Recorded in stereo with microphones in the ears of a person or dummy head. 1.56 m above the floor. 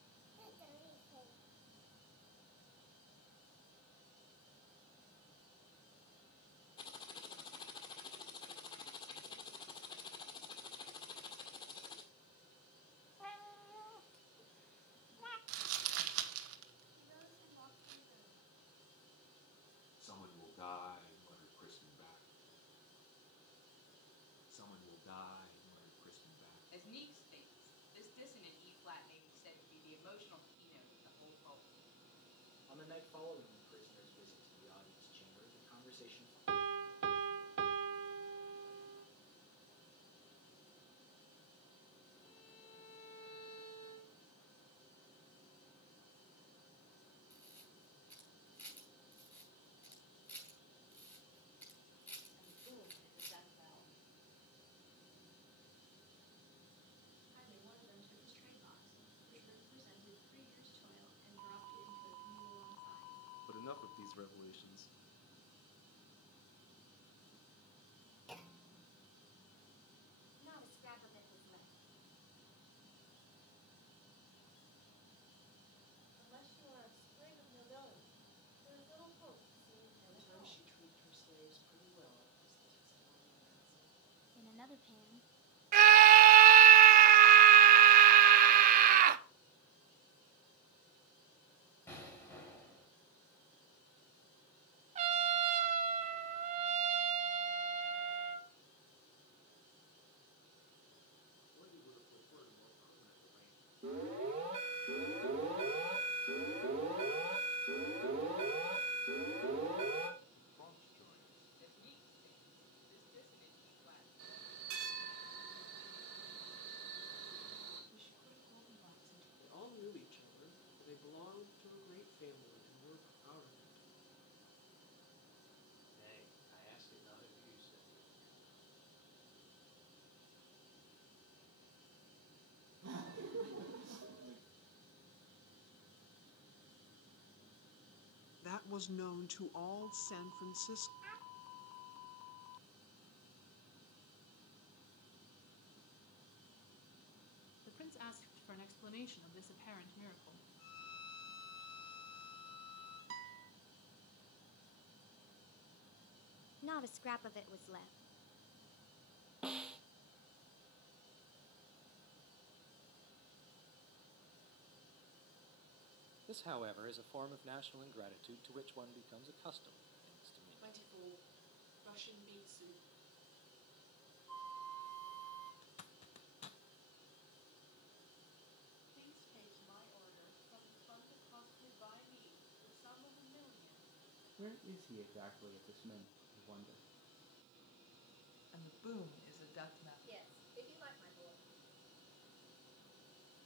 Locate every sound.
0.4 s a child speaking: 10° right (ahead or behind), 2 m
6.8 s typing on a keyboard: 25° left (ahead or behind), 1.9 m
13.2 s a cat meowing: 5° left (ahead or behind), 1.1 m
15.5 s crumpling: 75° right (ahead or behind), 1.6 m
17.0 s a woman speaking: 80° right, 3 m
20.0 s a man speaking: 30° left (ahead or behind), 2 m
24.5 s a man speaking: 70° left (ahead or behind), 1.4 m
26.7 s a woman speaking: 85° left, 3.5 m
32.7 s a man speaking: 10° left (ahead or behind), 6 m
36.5 s a piano: 70° right (ahead or behind), 1.0 m
42.2 s a violin: 35° left (ahead or behind), 4.5 m
47.3 s a camera shutter: 10° left (ahead or behind), 6.5 m
52.4 s a woman speaking: 10° left (ahead or behind), 5 m
57.3 s a woman speaking: 40° right (ahead or behind), 5 m
63.5 s a man speaking: 75° left (ahead or behind), 1.3 m
68.3 s a clunk: centre (ahead or behind), 0.9 m
70.4 s a woman speaking: 75° left (ahead or behind), 4.5 m
76.2 s a woman speaking: 5° left (ahead or behind), 6.5 m
80.0 s a woman speaking: 10° right (ahead or behind), 7 m
84.3 s a woman speaking: centre (ahead or behind), 1.2 m
85.7 s a scream: 45° right (ahead or behind), 0.8 m
91.9 s an explosion: 15° left (ahead or behind), 6.5 m
95.0 s a trumpet: 40° right (ahead or behind), 1.2 m
101.5 s a man speaking: 75° left (ahead or behind), 3 m
103.8 s an alarm: 35° right (ahead or behind), 5 m
110.2 s a man speaking: 40° left (ahead or behind), 1.2 m
111.6 s a woman speaking: 60° left (ahead or behind), 6.5 m
114.2 s a bell: 70° right (ahead or behind), 4.5 m
117.9 s a woman speaking: 5° right (ahead or behind), 7 m
119.4 s a woman speaking: 65° left (ahead or behind), 2.5 m
125.9 s a man speaking: 15° left (ahead or behind), 5 m
132.8 s laughter: 80° right, 1.9 m
138.4 s a woman speaking: 70° left (ahead or behind), 0.5 m
141.0 s a child speaking: 5° right (ahead or behind), 0.6 m
147.7 s a woman speaking: 50° left (ahead or behind), 1.2 m
150.6 s a violin: 70° left (ahead or behind), 3.5 m
153.1 s a guitar: 70° right (ahead or behind), 1.1 m
156.6 s a woman speaking: 60° left (ahead or behind), 0.5 m
159.4 s a snare drum: 5° right (ahead or behind), 0.6 m
166.3 s a man speaking: 30° right (ahead or behind), 0.6 m
170.6 s a woman speaking: 60° right (ahead or behind), 4 m
174.3 s a flute: 10° left (ahead or behind), 1.3 m
175.6 s a zipper: 40° left (ahead or behind), 0.6 m
178.9 s a woman speaking: 35° left (ahead or behind), 3.5 m
184.4 s a man speaking: 25° right (ahead or behind), 1.8 m
188.5 s a woman speaking: 60° left (ahead or behind), 1.6 m
190.1 s a woman speaking: 10° right (ahead or behind), 6.5 m